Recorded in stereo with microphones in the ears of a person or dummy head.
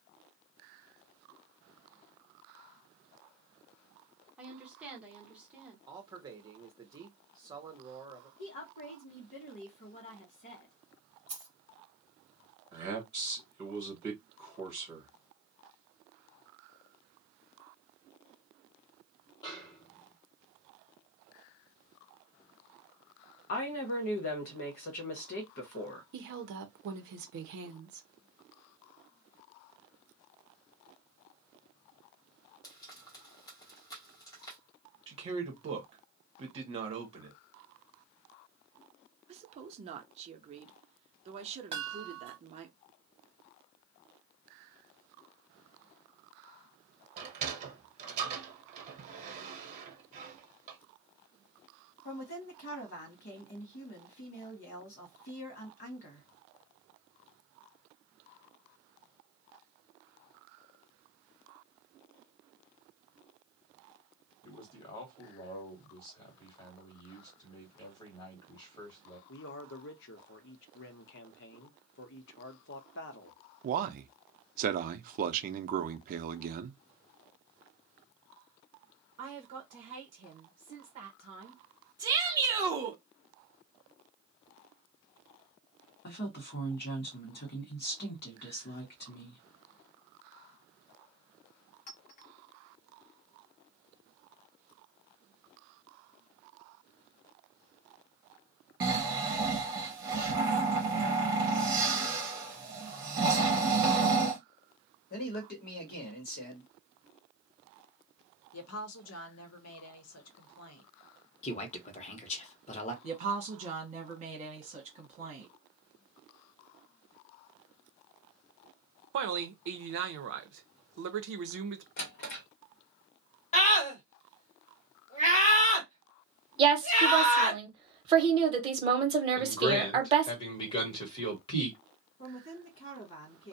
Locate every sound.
4.4 s a woman speaking: 5° right (ahead or behind), 1.0 m
5.9 s a man speaking: 20° right (ahead or behind), 0.8 m
8.4 s a woman speaking: 45° left (ahead or behind), 0.8 m
11.3 s a dropped coin: 25° right (ahead or behind), 1.4 m
12.7 s a man speaking: 20° right (ahead or behind), 1.2 m
19.4 s a snare drum: 20° left (ahead or behind), 1.1 m
23.5 s a woman speaking: 50° left (ahead or behind), 1.0 m
26.1 s a woman speaking: 50° right (ahead or behind), 0.6 m
32.6 s frying: 25° left (ahead or behind), 1.1 m
35.1 s a man speaking: 30° right (ahead or behind), 0.9 m
39.3 s a woman speaking: 35° right (ahead or behind), 0.6 m
41.7 s a chime: 30° right (ahead or behind), 1.0 m
47.2 s a sliding door: 45° right (ahead or behind), 0.8 m
52.0 s a woman speaking: 55° left (ahead or behind), 1.2 m
64.4 s a man speaking: 35° left (ahead or behind), 1.3 m
69.3 s a man speaking: 60° left (ahead or behind), 0.7 m
73.6 s a man speaking: 45° right (ahead or behind), 0.5 m
79.2 s a woman speaking: 35° right (ahead or behind), 0.7 m
82.0 s a shout: 20° right (ahead or behind), 0.6 m
86.0 s a woman speaking: 50° left (ahead or behind), 1.2 m
91.9 s a clink: 40° left (ahead or behind), 0.7 m
98.8 s snoring: 20° right (ahead or behind), 1.4 m
105.1 s a man speaking: 50° left (ahead or behind), 1.0 m
108.5 s a woman speaking: 85° left, 0.7 m
111.4 s a man speaking: 35° left (ahead or behind), 0.7 m
113.0 s a woman speaking: 40° right (ahead or behind), 1.0 m
119.1 s a man speaking: 60° right (ahead or behind), 0.6 m
122.0 s a drawer: 50° left (ahead or behind), 0.8 m
123.5 s a scream: 40° left (ahead or behind), 1.3 m
126.6 s a woman speaking: 30° right (ahead or behind), 0.8 m
129.3 s a man speaking: 30° left (ahead or behind), 1.2 m
132.2 s a woman speaking: 45° left (ahead or behind), 1.4 m